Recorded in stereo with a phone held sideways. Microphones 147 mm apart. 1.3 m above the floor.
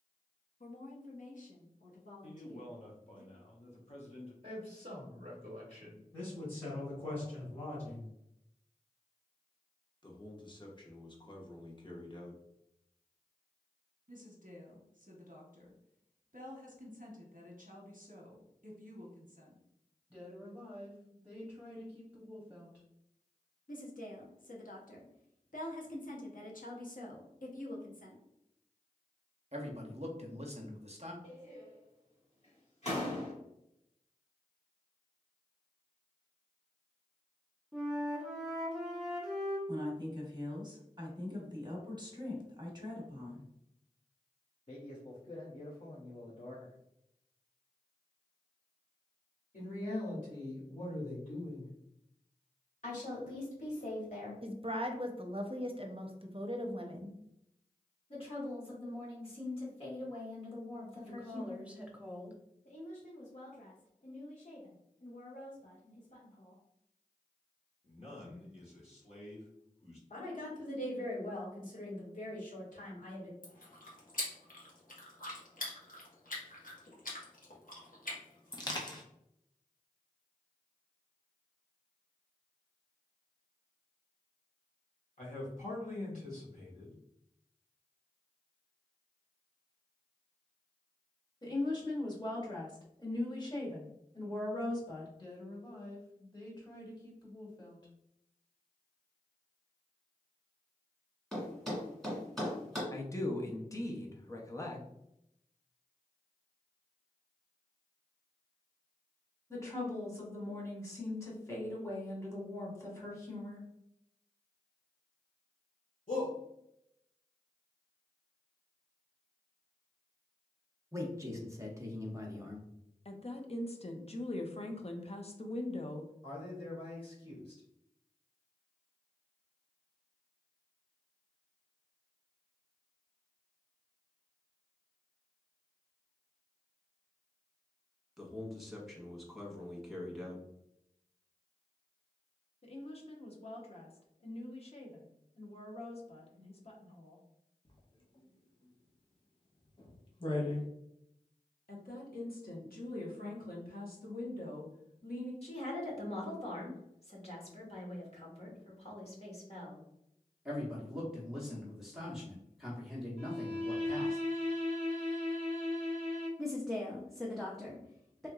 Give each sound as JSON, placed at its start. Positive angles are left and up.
{"t": 0.6, "sound": "a woman speaking", "side_deg": 60, "distance_m": 0.5}
{"t": 2.2, "sound": "a man speaking", "side_deg": 50, "distance_m": 0.7}
{"t": 4.4, "sound": "a man speaking", "side_deg": -45, "distance_m": 0.9}
{"t": 6.1, "sound": "a man speaking", "side_deg": 25, "distance_m": 1.8}
{"t": 10.0, "sound": "a man speaking", "side_deg": 30, "distance_m": 0.8}
{"t": 14.1, "sound": "a woman speaking", "side_deg": -65, "distance_m": 0.8}
{"t": 20.1, "sound": "a woman speaking", "side_deg": -10, "distance_m": 0.7}
{"t": 23.7, "sound": "a woman speaking", "side_deg": 65, "distance_m": 0.8}
{"t": 29.5, "sound": "a man speaking", "side_deg": -45, "distance_m": 0.7}
{"t": 31.2, "sound": "a door slam", "side_deg": 50, "distance_m": 1.4}
{"t": 37.7, "sound": "a flute", "side_deg": 0, "distance_m": 1.1}
{"t": 39.7, "sound": "a woman speaking", "side_deg": -30, "distance_m": 1.0}
{"t": 44.7, "sound": "a man speaking", "side_deg": 45, "distance_m": 0.6}
{"t": 49.5, "sound": "a man speaking", "side_deg": 65, "distance_m": 1.8}
{"t": 52.8, "sound": "a woman speaking", "side_deg": 60, "distance_m": 1.7}
{"t": 54.4, "sound": "a woman speaking", "side_deg": -40, "distance_m": 0.5}
{"t": 58.1, "sound": "a woman speaking", "side_deg": 40, "distance_m": 1.6}
{"t": 61.0, "sound": "a woman speaking", "side_deg": -10, "distance_m": 0.7}
{"t": 62.6, "sound": "a woman speaking", "side_deg": 55, "distance_m": 0.6}
{"t": 67.8, "sound": "a man speaking", "side_deg": 45, "distance_m": 1.2}
{"t": 70.1, "sound": "a woman speaking", "side_deg": 65, "distance_m": 1.6}
{"t": 73.4, "sound": "chewing", "side_deg": 65, "distance_m": 0.9}
{"t": 78.5, "sound": "crushing", "side_deg": 30, "distance_m": 0.6}
{"t": 85.2, "sound": "a man speaking", "side_deg": 65, "distance_m": 1.7}
{"t": 91.4, "sound": "a woman speaking", "side_deg": 30, "distance_m": 1.1}
{"t": 95.2, "sound": "a woman speaking", "side_deg": 30, "distance_m": 1.4}
{"t": 101.3, "sound": "a thud", "side_deg": 0, "distance_m": 1.4}
{"t": 102.9, "sound": "a man speaking", "side_deg": 20, "distance_m": 0.6}
{"t": 109.5, "sound": "a woman speaking", "side_deg": 20, "distance_m": 1.6}
{"t": 116.1, "sound": "a shout", "side_deg": 65, "distance_m": 1.2}
{"t": 120.9, "sound": "a man speaking", "side_deg": -20, "distance_m": 0.6}
{"t": 123.0, "sound": "a woman speaking", "side_deg": 45, "distance_m": 0.5}
{"t": 126.2, "sound": "a man speaking", "side_deg": 40, "distance_m": 1.5}
{"t": 138.2, "sound": "a man speaking", "side_deg": 0, "distance_m": 1.0}
{"t": 142.6, "sound": "a woman speaking", "side_deg": 45, "distance_m": 0.8}
{"t": 147.7, "sound": "writing", "side_deg": 35, "distance_m": 0.8}
{"t": 151.7, "sound": "a woman speaking", "side_deg": 85, "distance_m": 1.2}
{"t": 155.4, "sound": "a woman speaking", "side_deg": 45, "distance_m": 1.2}
{"t": 160.4, "sound": "a man speaking", "side_deg": -5, "distance_m": 0.8}
{"t": 163.2, "sound": "a violin", "side_deg": 45, "distance_m": 1.5}
{"t": 166.4, "sound": "a woman speaking", "side_deg": 0, "distance_m": 0.6}